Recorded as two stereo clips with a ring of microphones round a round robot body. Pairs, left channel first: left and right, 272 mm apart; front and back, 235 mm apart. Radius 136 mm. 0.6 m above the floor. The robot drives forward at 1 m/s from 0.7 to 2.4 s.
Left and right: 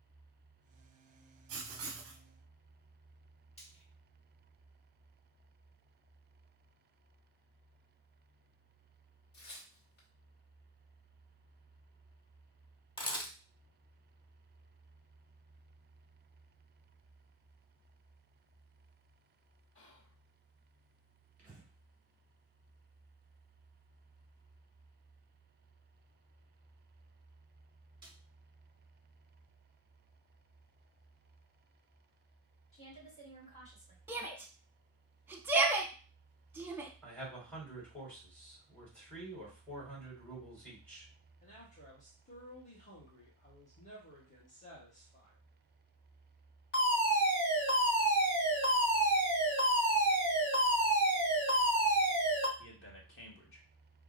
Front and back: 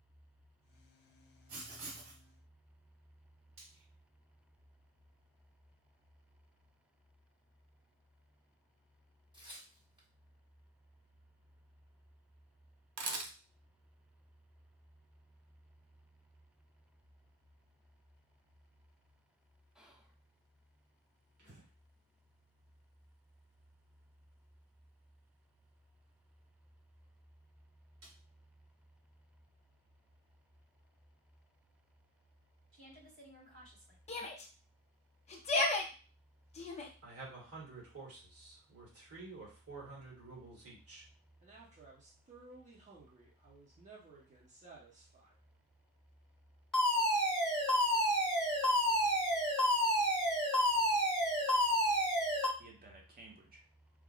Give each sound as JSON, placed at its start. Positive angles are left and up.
{"t": 1.5, "sound": "writing", "azimuth_deg": -120, "distance_m": 1.1}
{"t": 3.6, "sound": "frying", "azimuth_deg": 155, "distance_m": 1.4}
{"t": 9.3, "sound": "tearing paper", "azimuth_deg": 110, "distance_m": 1.9}
{"t": 13.0, "sound": "a camera shutter", "azimuth_deg": 165, "distance_m": 0.8}
{"t": 19.8, "sound": "whispering", "azimuth_deg": 95, "distance_m": 0.9}
{"t": 21.4, "sound": "breathing", "azimuth_deg": -150, "distance_m": 2.0}
{"t": 28.0, "sound": "a snare drum", "azimuth_deg": -160, "distance_m": 1.8}
{"t": 32.7, "sound": "a woman speaking", "azimuth_deg": 155, "distance_m": 2.5}
{"t": 34.1, "sound": "a shout", "azimuth_deg": -15, "distance_m": 0.6}
{"t": 37.0, "sound": "a man speaking", "azimuth_deg": 175, "distance_m": 2.0}
{"t": 41.4, "sound": "a man speaking", "azimuth_deg": 140, "distance_m": 1.1}
{"t": 46.7, "sound": "a fire alarm", "azimuth_deg": 85, "distance_m": 1.8}
{"t": 52.6, "sound": "a man speaking", "azimuth_deg": 135, "distance_m": 1.3}